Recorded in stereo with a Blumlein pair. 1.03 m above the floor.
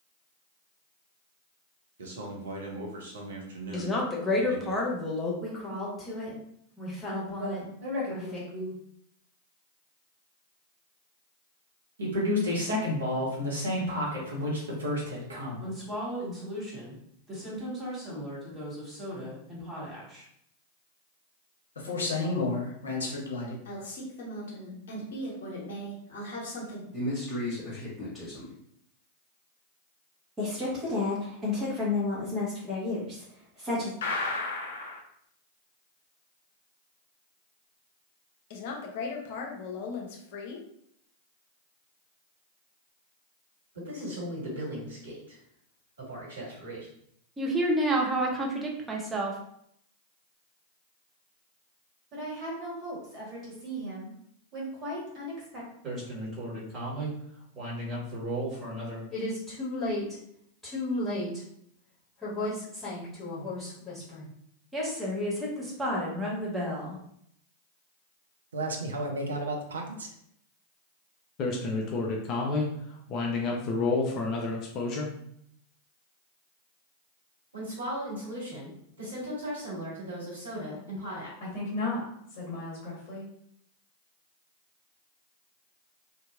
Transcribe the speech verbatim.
Is not the greater part of the low. We crawled to it. We fed up on it. I reckon Our it was fa glue. He produced a second ball from the same pocket from which the first had come. When swallowed in solution, the symptoms are similar to those of soda and potash. Before saying more, Ransford lighted. I'll seek the mountain, and be it what it may, I'll have something. The mysteries of hypnotism. They stripped the dead and took from them what was most for their use, such as... Is not the greater part of the lowlands free? But this is only the Billingsgate of our exasperation. You hear now how I contradict myself. But I had no hopes ever to see him, when quite unexpected... Thurston retorted calmly, winding up the roll for another... It is too late, too late. Her voice sank to a hoarse whisper. Yes, sir, he has hit the spot and rung the bell. You'll ask me how I make out about the pockets? Thurston retorted calmly, winding up the roll for another exposure. When swallowed in solution, the symptoms are similar to those of soda and potash. I think not, said Miles gruffly.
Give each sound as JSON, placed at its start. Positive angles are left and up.
{"t": 2.0, "sound": "a man speaking", "azimuth_deg": -65, "distance_m": 0.8}
{"t": 3.7, "sound": "a woman speaking", "azimuth_deg": 15, "distance_m": 0.8}
{"t": 5.4, "sound": "a woman speaking", "azimuth_deg": 10, "distance_m": 1.4}
{"t": 7.4, "sound": "a woman speaking", "azimuth_deg": -50, "distance_m": 1.2}
{"t": 12.0, "sound": "a man speaking", "azimuth_deg": -65, "distance_m": 1.2}
{"t": 15.6, "sound": "a woman speaking", "azimuth_deg": -15, "distance_m": 1.9}
{"t": 21.8, "sound": "a man speaking", "azimuth_deg": 70, "distance_m": 1.0}
{"t": 23.6, "sound": "a woman speaking", "azimuth_deg": 60, "distance_m": 1.1}
{"t": 26.9, "sound": "a man speaking", "azimuth_deg": 0, "distance_m": 1.3}
{"t": 30.4, "sound": "a woman speaking", "azimuth_deg": -15, "distance_m": 1.3}
{"t": 34.0, "sound": "a gunshot", "azimuth_deg": 60, "distance_m": 0.6}
{"t": 38.5, "sound": "a woman speaking", "azimuth_deg": 50, "distance_m": 0.7}
{"t": 43.8, "sound": "a man speaking", "azimuth_deg": -70, "distance_m": 1.7}
{"t": 47.4, "sound": "a woman speaking", "azimuth_deg": -10, "distance_m": 0.7}
{"t": 52.1, "sound": "a woman speaking", "azimuth_deg": -35, "distance_m": 1.7}
{"t": 55.8, "sound": "a man speaking", "azimuth_deg": -25, "distance_m": 1.6}
{"t": 59.1, "sound": "a woman speaking", "azimuth_deg": 5, "distance_m": 1.7}
{"t": 64.7, "sound": "a woman speaking", "azimuth_deg": -10, "distance_m": 1.1}
{"t": 68.5, "sound": "a man speaking", "azimuth_deg": -65, "distance_m": 0.5}
{"t": 71.4, "sound": "a man speaking", "azimuth_deg": 35, "distance_m": 0.5}
{"t": 77.5, "sound": "a woman speaking", "azimuth_deg": -70, "distance_m": 1.7}
{"t": 81.4, "sound": "a woman speaking", "azimuth_deg": 40, "distance_m": 1.3}